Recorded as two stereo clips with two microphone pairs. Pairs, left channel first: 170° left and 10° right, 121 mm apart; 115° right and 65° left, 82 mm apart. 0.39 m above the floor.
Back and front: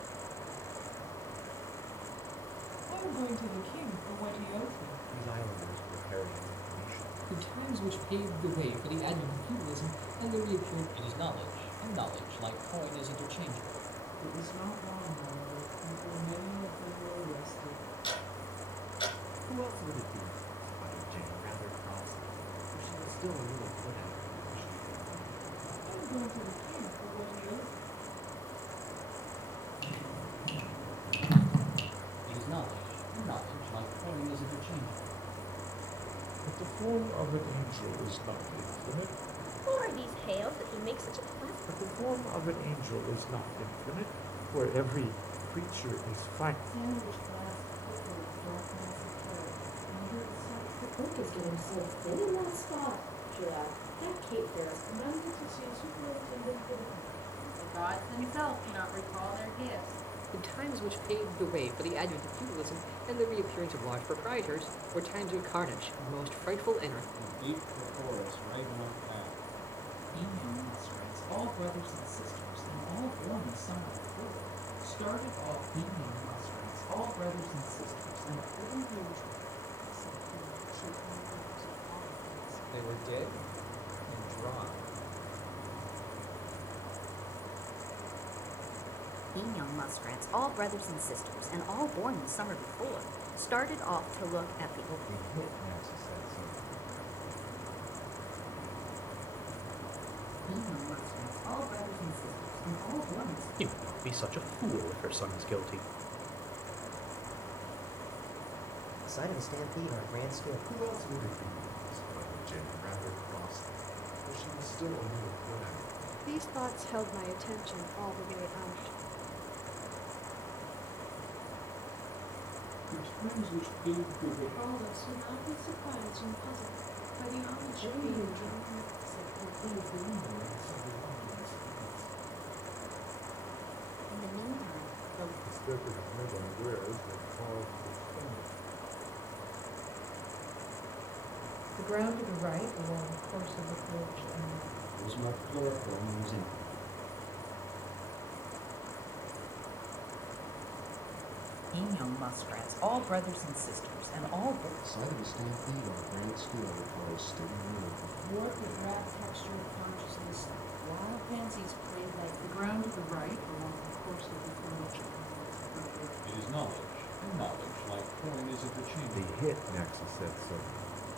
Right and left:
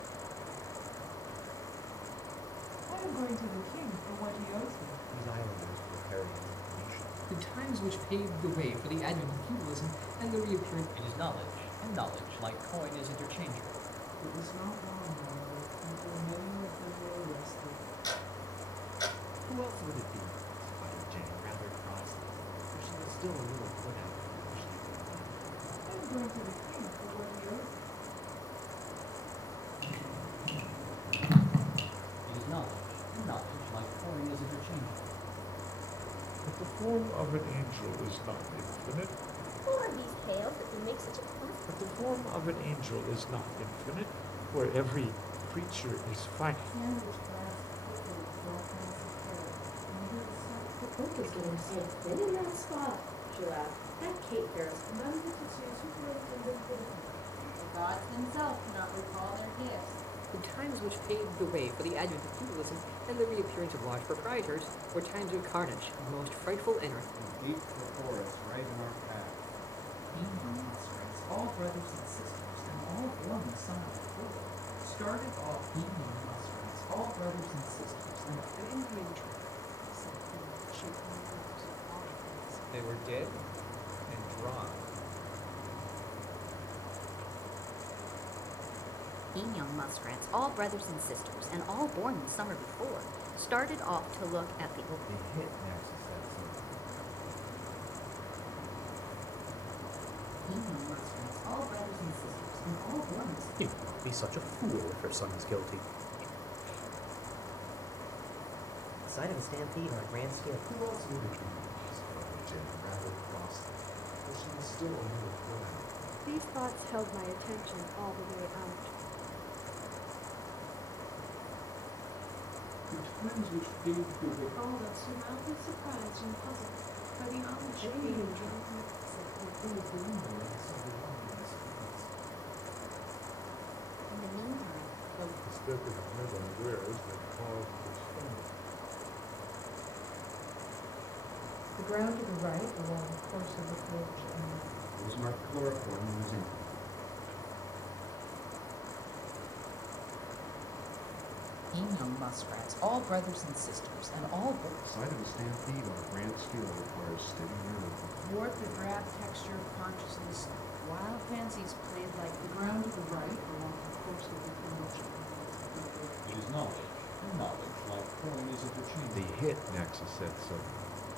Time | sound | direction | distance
2.9 | a woman speaking | 155° right | 2.5 m
5.1 | a man speaking | 135° right | 1.4 m
7.3 | a man speaking | 30° right | 2.5 m
10.9 | a man speaking | straight ahead | 2 m
14.2 | a woman speaking | 140° right | 4.5 m
18.0 | ticking | 145° right | 4.5 m
19.5 | a man speaking | 30° left | 1.1 m
25.8 | a woman speaking | 175° right | 8 m
29.8 | dripping | 115° left | 3.5 m
32.2 | a man speaking | 75° right | 3 m
36.5 | a man speaking | straight ahead | 1.7 m
39.7 | a woman speaking | 90° right | 1.4 m
41.7 | a man speaking | 175° left | 1.1 m
46.6 | a woman speaking | 175° right | 8.5 m
50.8 | a woman speaking | 140° left | 6 m
54.9 | a woman speaking | straight behind | 6.5 m
57.6 | a woman speaking | 75° left | 3 m
60.3 | a man speaking | 50° left | 1.1 m
67.2 | a man speaking | 25° left | 2.5 m
70.1 | a woman speaking | 175° right | 7.5 m
75.7 | a woman speaking | 100° right | 4.5 m
78.5 | a woman speaking | 160° left | 0.9 m
82.7 | a man speaking | 130° left | 1.7 m
89.3 | a woman speaking | 115° left | 0.9 m
95.1 | a man speaking | 115° left | 2.5 m
100.5 | a woman speaking | 100° left | 4.5 m
103.6 | a man speaking | 65° left | 1.2 m
109.1 | a man speaking | 155° right | 1.8 m
110.7 | a man speaking | 105° right | 6.5 m
116.3 | a woman speaking | 75° left | 0.8 m
122.9 | a man speaking | straight behind | 7 m
124.5 | a woman speaking | 130° left | 5 m
127.8 | a woman speaking | 30° left | 1.4 m
129.6 | a man speaking | 165° right | 6.5 m
134.1 | a woman speaking | 45° left | 1.1 m
135.4 | a man speaking | straight behind | 1.3 m
141.8 | a woman speaking | 80° right | 2 m
145.0 | a man speaking | 175° right | 4.5 m
151.7 | a woman speaking | 60° left | 1.7 m
154.8 | a man speaking | 50° right | 2.5 m
158.0 | a woman speaking | 25° right | 3 m
162.4 | a woman speaking | 90° left | 3.5 m
166.2 | a man speaking | 110° right | 2.5 m
169.1 | a man speaking | 5° left | 0.8 m